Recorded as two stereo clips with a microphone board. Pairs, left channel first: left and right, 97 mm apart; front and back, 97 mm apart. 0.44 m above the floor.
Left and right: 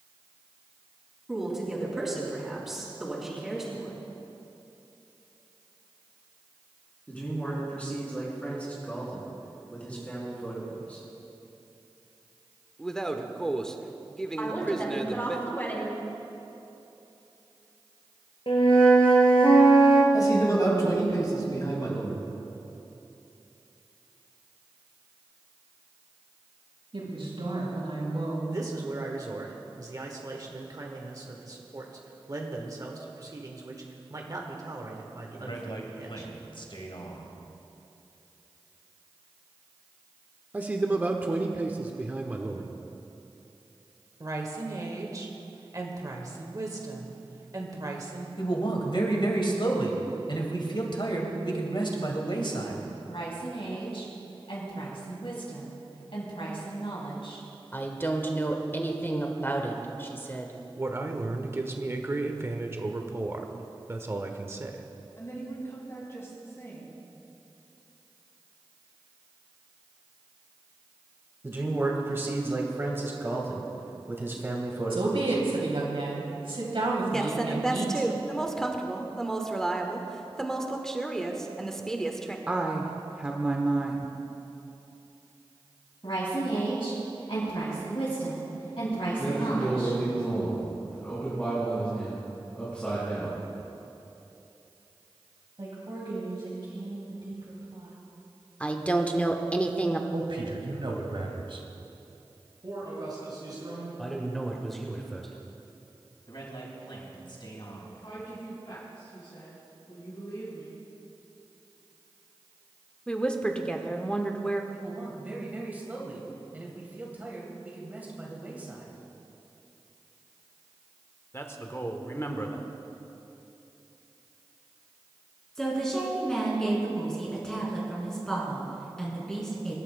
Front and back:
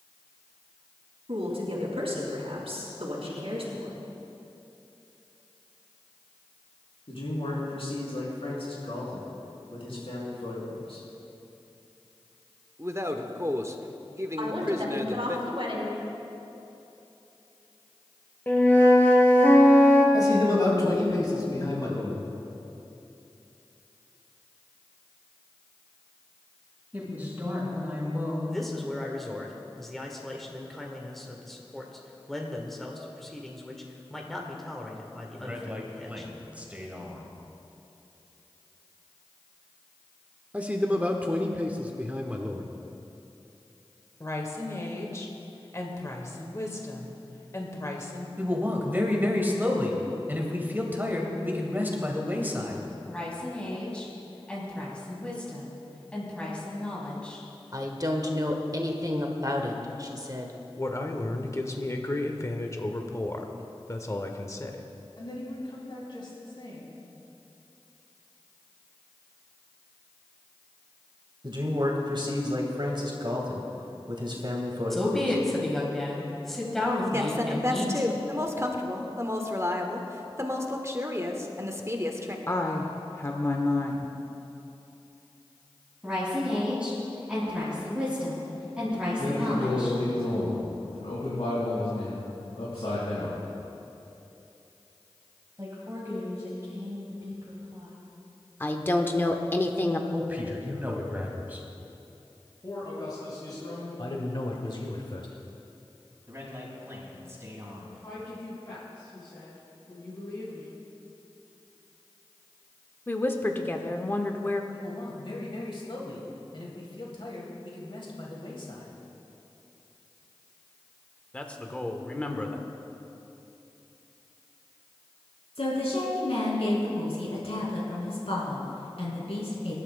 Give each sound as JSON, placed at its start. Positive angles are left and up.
{"t": 1.3, "sound": "a woman speaking", "azimuth_deg": -175, "distance_m": 3.0}
{"t": 7.1, "sound": "a man speaking", "azimuth_deg": 15, "distance_m": 5.0}
{"t": 12.8, "sound": "a man speaking", "azimuth_deg": 165, "distance_m": 0.9}
{"t": 14.4, "sound": "a woman speaking", "azimuth_deg": 160, "distance_m": 4.0}
{"t": 18.5, "sound": "a flute", "azimuth_deg": 70, "distance_m": 2.0}
{"t": 20.1, "sound": "a man speaking", "azimuth_deg": 45, "distance_m": 3.5}
{"t": 26.9, "sound": "a woman speaking", "azimuth_deg": -105, "distance_m": 5.5}
{"t": 28.5, "sound": "a man speaking", "azimuth_deg": -85, "distance_m": 1.5}
{"t": 35.4, "sound": "a man speaking", "azimuth_deg": 105, "distance_m": 2.0}
{"t": 40.5, "sound": "a man speaking", "azimuth_deg": -130, "distance_m": 0.9}
{"t": 44.2, "sound": "a woman speaking", "azimuth_deg": -50, "distance_m": 1.9}
{"t": 48.4, "sound": "a man speaking", "azimuth_deg": 110, "distance_m": 2.5}
{"t": 53.1, "sound": "a woman speaking", "azimuth_deg": 80, "distance_m": 3.5}
{"t": 57.7, "sound": "a woman speaking", "azimuth_deg": 150, "distance_m": 1.3}
{"t": 60.8, "sound": "a man speaking", "azimuth_deg": -40, "distance_m": 1.1}
{"t": 65.2, "sound": "a woman speaking", "azimuth_deg": 30, "distance_m": 4.5}
{"t": 71.4, "sound": "a man speaking", "azimuth_deg": -150, "distance_m": 2.5}
{"t": 74.9, "sound": "a woman speaking", "azimuth_deg": -85, "distance_m": 3.0}
{"t": 77.1, "sound": "a woman speaking", "azimuth_deg": 170, "distance_m": 1.2}
{"t": 82.5, "sound": "a woman speaking", "azimuth_deg": -20, "distance_m": 0.9}
{"t": 86.0, "sound": "a woman speaking", "azimuth_deg": 100, "distance_m": 4.5}
{"t": 89.2, "sound": "a man speaking", "azimuth_deg": 15, "distance_m": 4.0}
{"t": 95.6, "sound": "a woman speaking", "azimuth_deg": -125, "distance_m": 2.5}
{"t": 98.6, "sound": "a woman speaking", "azimuth_deg": 35, "distance_m": 0.9}
{"t": 100.1, "sound": "a man speaking", "azimuth_deg": -110, "distance_m": 2.5}
{"t": 102.6, "sound": "a man speaking", "azimuth_deg": -45, "distance_m": 5.5}
{"t": 104.0, "sound": "a man speaking", "azimuth_deg": 5, "distance_m": 1.4}
{"t": 106.3, "sound": "a man speaking", "azimuth_deg": 120, "distance_m": 4.0}
{"t": 107.9, "sound": "a woman speaking", "azimuth_deg": 50, "distance_m": 4.5}
{"t": 113.1, "sound": "a woman speaking", "azimuth_deg": 30, "distance_m": 0.9}
{"t": 114.7, "sound": "a man speaking", "azimuth_deg": -20, "distance_m": 2.5}
{"t": 121.3, "sound": "a man speaking", "azimuth_deg": 65, "distance_m": 1.2}
{"t": 125.5, "sound": "a woman speaking", "azimuth_deg": 5, "distance_m": 4.0}